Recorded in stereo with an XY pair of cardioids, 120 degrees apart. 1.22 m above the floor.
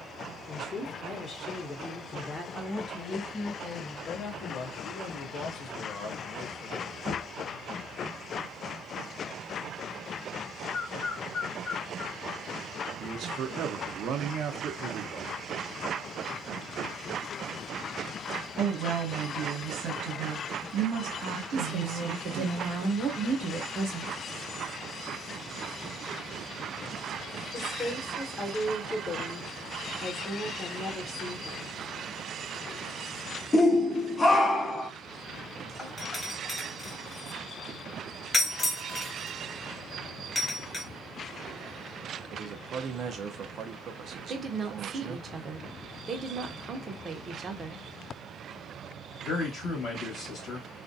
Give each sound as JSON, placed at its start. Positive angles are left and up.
{"t": 0.5, "sound": "a man speaking", "azimuth_deg": 40, "distance_m": 1.0}
{"t": 2.5, "sound": "a woman speaking", "azimuth_deg": 35, "distance_m": 1.4}
{"t": 4.0, "sound": "a man speaking", "azimuth_deg": 55, "distance_m": 0.7}
{"t": 7.0, "sound": "knocking", "azimuth_deg": 35, "distance_m": 1.4}
{"t": 10.7, "sound": "a bird", "azimuth_deg": 50, "distance_m": 0.5}
{"t": 13.0, "sound": "a man speaking", "azimuth_deg": -55, "distance_m": 0.7}
{"t": 18.6, "sound": "a woman speaking", "azimuth_deg": -65, "distance_m": 1.3}
{"t": 21.5, "sound": "a woman speaking", "azimuth_deg": -60, "distance_m": 1.0}
{"t": 27.5, "sound": "a woman speaking", "azimuth_deg": 35, "distance_m": 1.1}
{"t": 33.5, "sound": "a shout", "azimuth_deg": 30, "distance_m": 0.7}
{"t": 35.8, "sound": "a doorbell", "azimuth_deg": 20, "distance_m": 1.1}
{"t": 42.3, "sound": "a man speaking", "azimuth_deg": -45, "distance_m": 0.6}
{"t": 44.3, "sound": "a woman speaking", "azimuth_deg": -30, "distance_m": 0.7}
{"t": 49.2, "sound": "a man speaking", "azimuth_deg": 60, "distance_m": 1.1}